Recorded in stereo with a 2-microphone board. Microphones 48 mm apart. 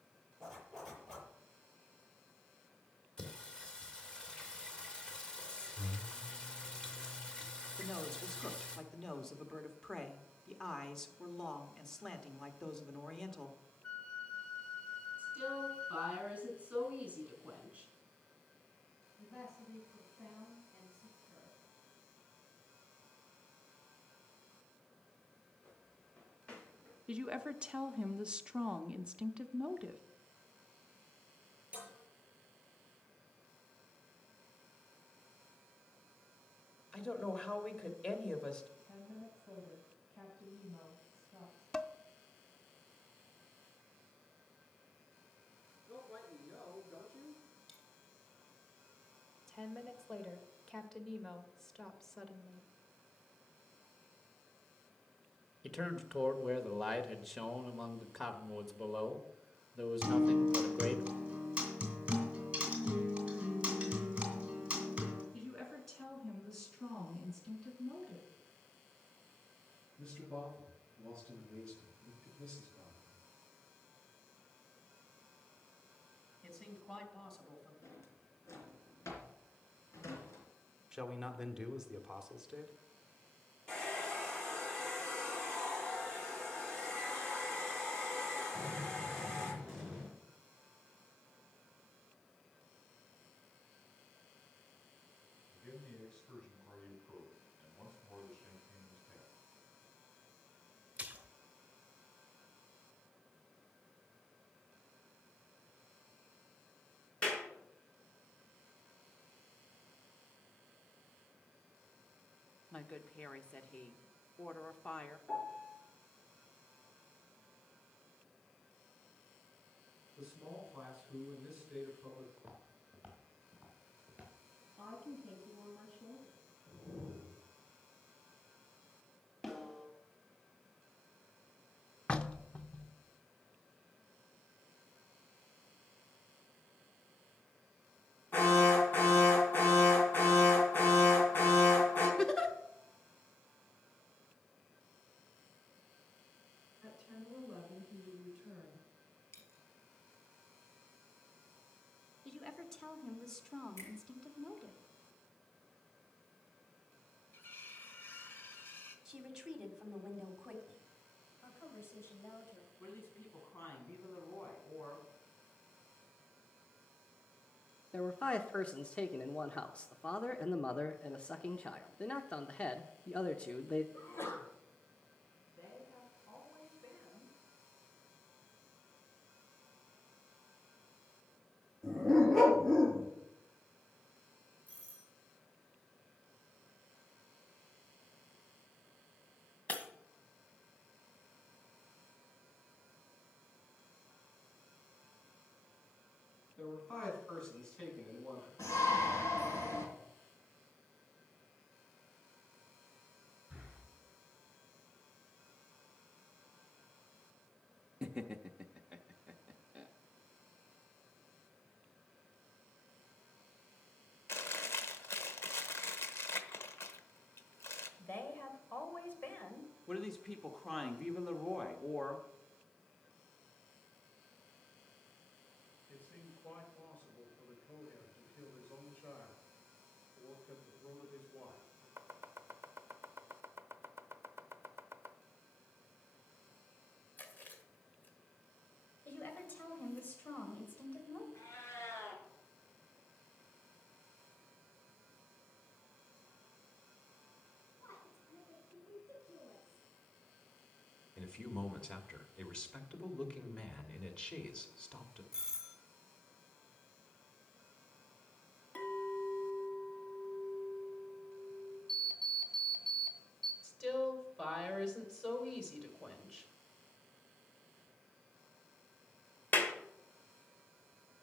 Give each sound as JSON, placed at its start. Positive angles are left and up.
{"t": 0.4, "sound": "a zipper", "side_deg": 0, "distance_m": 7.5}
{"t": 3.2, "sound": "singing", "side_deg": 15, "distance_m": 2.0}
{"t": 7.8, "sound": "a man speaking", "side_deg": 10, "distance_m": 1.3}
{"t": 13.8, "sound": "a flute", "side_deg": 25, "distance_m": 1.6}
{"t": 15.2, "sound": "a woman speaking", "side_deg": -25, "distance_m": 4.5}
{"t": 19.2, "sound": "a man speaking", "side_deg": 10, "distance_m": 4.0}
{"t": 25.6, "sound": "footsteps", "side_deg": 30, "distance_m": 6.0}
{"t": 27.1, "sound": "a woman speaking", "side_deg": -20, "distance_m": 0.7}
{"t": 31.7, "sound": "dishes clattering", "side_deg": -25, "distance_m": 6.0}
{"t": 36.9, "sound": "a woman speaking", "side_deg": 15, "distance_m": 1.5}
{"t": 38.8, "sound": "a woman speaking", "side_deg": 15, "distance_m": 3.0}
{"t": 41.7, "sound": "dishes clattering", "side_deg": 10, "distance_m": 0.5}
{"t": 45.9, "sound": "a man speaking", "side_deg": 10, "distance_m": 8.0}
{"t": 47.7, "sound": "a dropped coin", "side_deg": 5, "distance_m": 2.5}
{"t": 49.5, "sound": "a woman speaking", "side_deg": 10, "distance_m": 1.5}
{"t": 55.6, "sound": "a man speaking", "side_deg": 0, "distance_m": 1.3}
{"t": 60.0, "sound": "a guitar", "side_deg": -25, "distance_m": 2.5}
{"t": 65.3, "sound": "a woman speaking", "side_deg": 5, "distance_m": 5.0}
{"t": 70.0, "sound": "a man speaking", "side_deg": 15, "distance_m": 5.5}
{"t": 76.4, "sound": "a man speaking", "side_deg": 15, "distance_m": 3.5}
{"t": 77.8, "sound": "a drawer", "side_deg": 85, "distance_m": 3.0}
{"t": 80.9, "sound": "a man speaking", "side_deg": -15, "distance_m": 1.2}
{"t": 83.7, "sound": "a hair dryer", "side_deg": 10, "distance_m": 8.0}
{"t": 88.5, "sound": "an explosion", "side_deg": -5, "distance_m": 6.0}
{"t": 95.5, "sound": "a man speaking", "side_deg": 20, "distance_m": 2.5}
{"t": 101.0, "sound": "a splash", "side_deg": -30, "distance_m": 1.3}
{"t": 107.2, "sound": "a clap", "side_deg": 20, "distance_m": 5.5}
{"t": 112.7, "sound": "a woman speaking", "side_deg": 20, "distance_m": 1.0}
{"t": 115.3, "sound": "a piano", "side_deg": 0, "distance_m": 7.0}
{"t": 120.2, "sound": "a man speaking", "side_deg": -10, "distance_m": 5.5}
{"t": 122.4, "sound": "footsteps", "side_deg": -15, "distance_m": 3.0}
{"t": 124.8, "sound": "a woman speaking", "side_deg": 15, "distance_m": 8.0}
{"t": 126.7, "sound": "a whoosh", "side_deg": 15, "distance_m": 7.5}
{"t": 129.4, "sound": "a snare drum", "side_deg": 5, "distance_m": 4.0}
{"t": 132.1, "sound": "knocking", "side_deg": 20, "distance_m": 0.8}
{"t": 138.3, "sound": "an alarm", "side_deg": 40, "distance_m": 5.0}
{"t": 142.2, "sound": "a giggle", "side_deg": 10, "distance_m": 1.1}
{"t": 146.8, "sound": "a woman speaking", "side_deg": -10, "distance_m": 6.0}
{"t": 149.3, "sound": "a dropped coin", "side_deg": 65, "distance_m": 1.9}
{"t": 152.2, "sound": "a woman speaking", "side_deg": 10, "distance_m": 1.3}
{"t": 153.8, "sound": "a finger snap", "side_deg": 70, "distance_m": 5.0}
{"t": 157.3, "sound": "cutlery clinking", "side_deg": 50, "distance_m": 1.3}
{"t": 159.1, "sound": "a woman speaking", "side_deg": -15, "distance_m": 2.5}
{"t": 161.4, "sound": "a woman speaking", "side_deg": 60, "distance_m": 3.0}
{"t": 162.8, "sound": "a woman speaking", "side_deg": 45, "distance_m": 4.0}
{"t": 167.9, "sound": "a man speaking", "side_deg": 25, "distance_m": 0.7}
{"t": 173.9, "sound": "a sneeze", "side_deg": 60, "distance_m": 2.0}
{"t": 175.5, "sound": "a woman speaking", "side_deg": 80, "distance_m": 5.0}
{"t": 181.8, "sound": "a dog barking", "side_deg": 5, "distance_m": 4.5}
{"t": 184.7, "sound": "a doorbell", "side_deg": 30, "distance_m": 3.0}
{"t": 189.7, "sound": "breaking glass", "side_deg": 30, "distance_m": 1.8}
{"t": 196.6, "sound": "a man speaking", "side_deg": 15, "distance_m": 4.5}
{"t": 198.6, "sound": "a shout", "side_deg": 80, "distance_m": 4.5}
{"t": 203.5, "sound": "breathing", "side_deg": -15, "distance_m": 6.0}
{"t": 208.0, "sound": "laughter", "side_deg": -20, "distance_m": 0.7}
{"t": 214.3, "sound": "chewing", "side_deg": 60, "distance_m": 1.0}
{"t": 218.0, "sound": "a woman speaking", "side_deg": 40, "distance_m": 1.8}
{"t": 219.9, "sound": "a woman speaking", "side_deg": 5, "distance_m": 0.9}
{"t": 225.9, "sound": "a man speaking", "side_deg": 40, "distance_m": 2.0}
{"t": 232.0, "sound": "chopping", "side_deg": -60, "distance_m": 0.8}
{"t": 237.2, "sound": "chewing", "side_deg": 40, "distance_m": 2.0}
{"t": 239.1, "sound": "a woman speaking", "side_deg": 40, "distance_m": 2.0}
{"t": 241.3, "sound": "a cat meowing", "side_deg": 75, "distance_m": 4.0}
{"t": 247.8, "sound": "a woman speaking", "side_deg": 75, "distance_m": 4.0}
{"t": 251.2, "sound": "a man speaking", "side_deg": 20, "distance_m": 1.9}
{"t": 255.3, "sound": "a doorbell", "side_deg": -10, "distance_m": 1.8}
{"t": 258.8, "sound": "a clink", "side_deg": 35, "distance_m": 2.0}
{"t": 261.9, "sound": "an alarm clock", "side_deg": 0, "distance_m": 0.9}
{"t": 263.6, "sound": "a woman speaking", "side_deg": 15, "distance_m": 2.5}
{"t": 269.5, "sound": "a clap", "side_deg": 40, "distance_m": 1.6}